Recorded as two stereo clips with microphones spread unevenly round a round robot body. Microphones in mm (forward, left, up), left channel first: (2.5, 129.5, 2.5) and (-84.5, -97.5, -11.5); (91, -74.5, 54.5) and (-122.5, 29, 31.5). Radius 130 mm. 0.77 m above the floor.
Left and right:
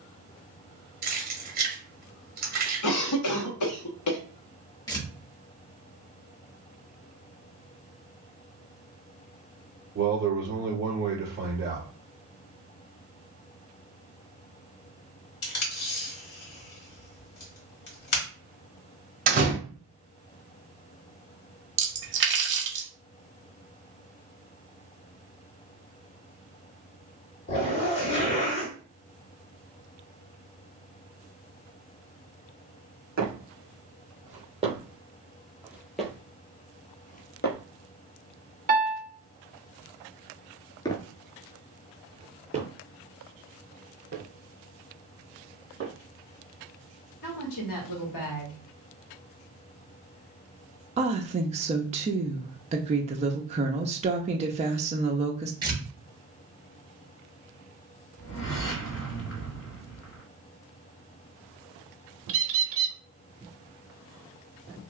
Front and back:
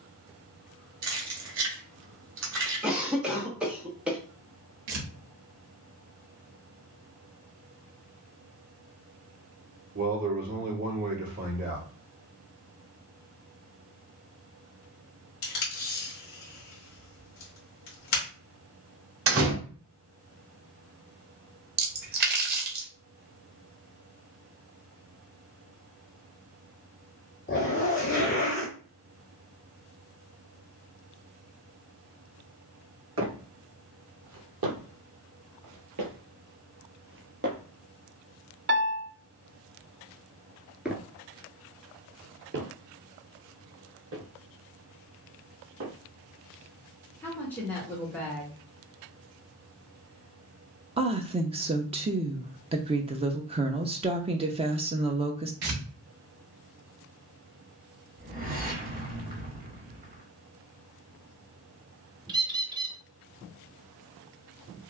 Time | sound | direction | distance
1.0 | keys jangling | 165° right | 1.7 m
2.8 | a cough | 70° left | 1.1 m
4.9 | tearing paper | 145° left | 1.1 m
9.9 | a man speaking | 155° right | 3 m
15.4 | tape being pulled | 30° left | 1.6 m
19.3 | a door slam | 170° right | 2 m
21.8 | a splash | 155° right | 1.2 m
27.5 | a zipper | 35° left | 2 m
33.2 | footsteps | 165° right | 2.5 m
38.7 | a piano | 165° right | 0.8 m
40.9 | footsteps | 55° left | 0.7 m
47.2 | a woman speaking | 60° left | 1.6 m
51.0 | a woman speaking | 160° right | 0.6 m
55.6 | tearing paper | 175° left | 3 m
58.2 | a whoosh | 105° left | 1.6 m
62.3 | a bird | 130° right | 0.6 m